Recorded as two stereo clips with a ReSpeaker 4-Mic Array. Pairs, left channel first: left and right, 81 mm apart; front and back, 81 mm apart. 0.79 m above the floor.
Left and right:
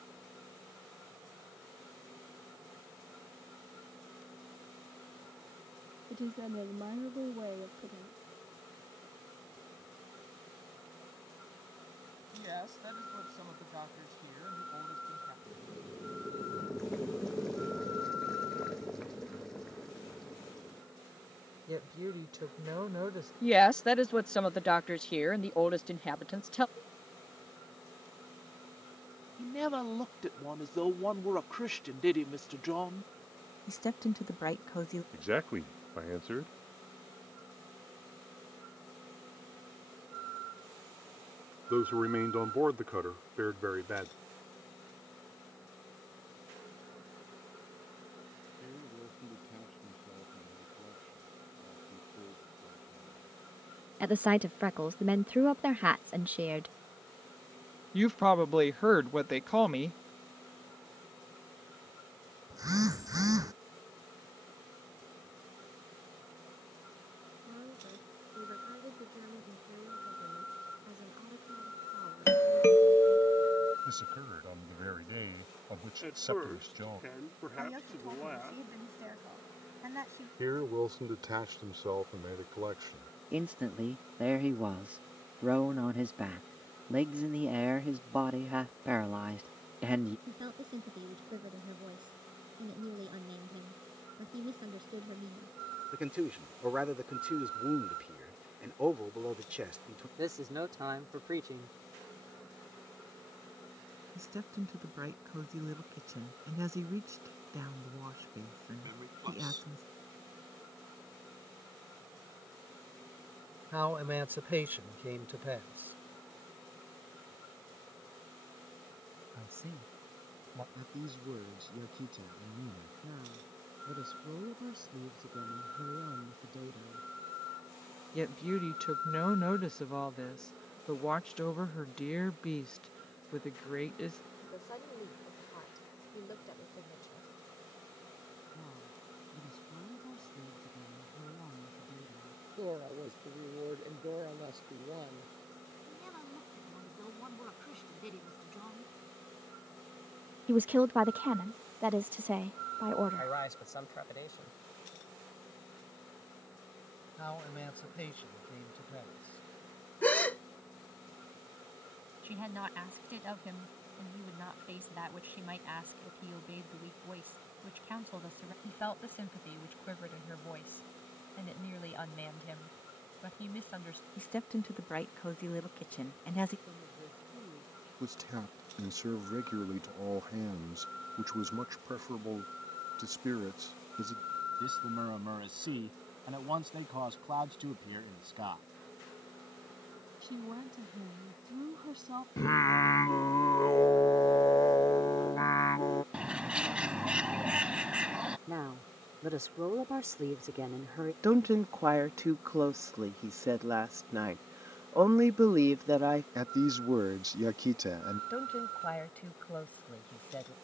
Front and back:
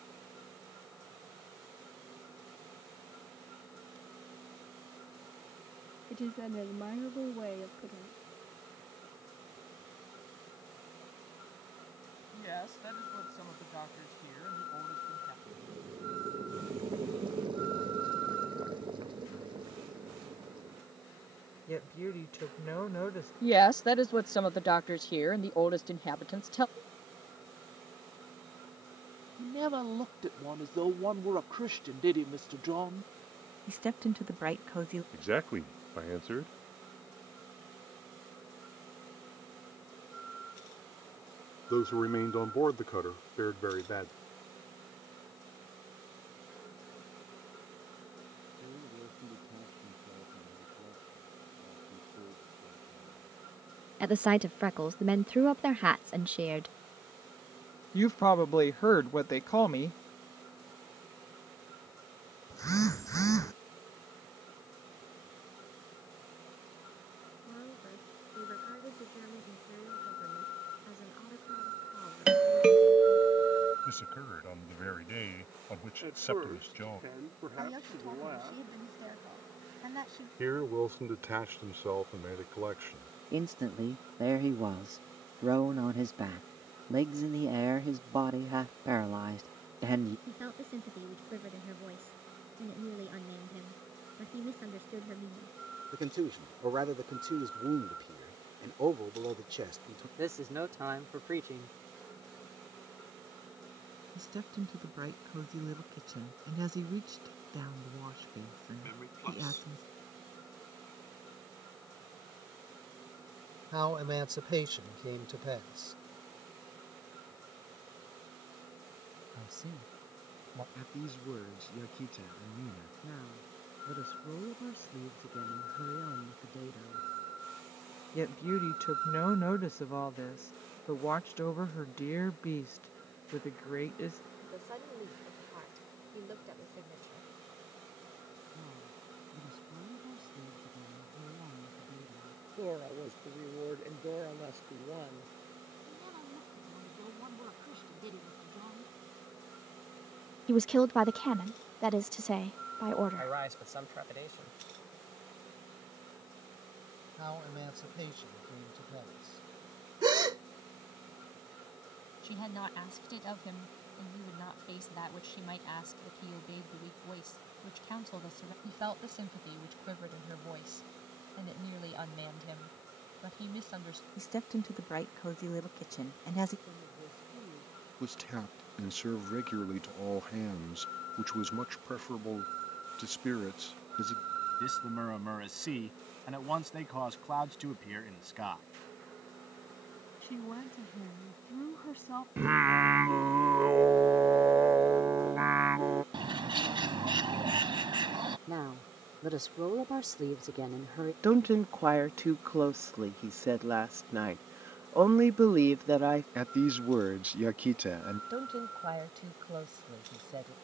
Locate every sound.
6.1 s a woman speaking: 80° right
12.3 s a woman speaking: 50° right
15.5 s boiling: 175° left
21.7 s a woman speaking: 60° right
23.4 s a woman speaking: 10° left
26.8 s a cowbell: 135° left
29.4 s a woman speaking: 175° left
33.7 s a woman speaking: 115° left
35.1 s a man speaking: 135° right
41.7 s a man speaking: 25° right
48.6 s a man speaking: 175° left
54.0 s a woman speaking: 135° right
57.9 s a woman speaking: 5° right
62.5 s a phone buzzing: 50° right
67.5 s a woman speaking: 60° right
72.3 s a doorbell: 110° left
73.8 s a man speaking: 60° right
76.0 s a man speaking: 175° left
77.6 s a woman speaking: 145° right
80.4 s a man speaking: 120° right
83.3 s a man speaking: 160° right
90.3 s a woman speaking: 115° right
95.9 s a man speaking: 165° right
100.2 s a man speaking: 130° right
104.2 s a woman speaking: 140° right
108.8 s a man speaking: 55° right
113.7 s a man speaking: 155° right
119.3 s a man speaking: 150° right
120.8 s a man speaking: 75° right
123.0 s a woman speaking: 65° right
128.1 s a woman speaking: 15° left
134.4 s a woman speaking: 130° left
138.5 s a woman speaking: 170° left
142.6 s a woman speaking: 125° right
145.9 s a woman speaking: straight behind
150.5 s a woman speaking: 70° right
153.2 s a man speaking: 135° left
157.2 s a man speaking: 160° left
160.0 s a gasp: 155° left
162.2 s a woman speaking: 25° right
168.6 s a woman speaking: 155° left
174.2 s a woman speaking: 25° left
176.7 s a woman speaking: 160° right
178.0 s a man speaking: 95° right
184.6 s a man speaking: 95° right
190.2 s a woman speaking: 65° right
192.4 s singing: 120° left
196.1 s a bird: 170° right
198.5 s a woman speaking: 145° right
201.2 s a woman speaking: 135° right
206.3 s a man speaking: 115° right
208.3 s a woman speaking: 160° left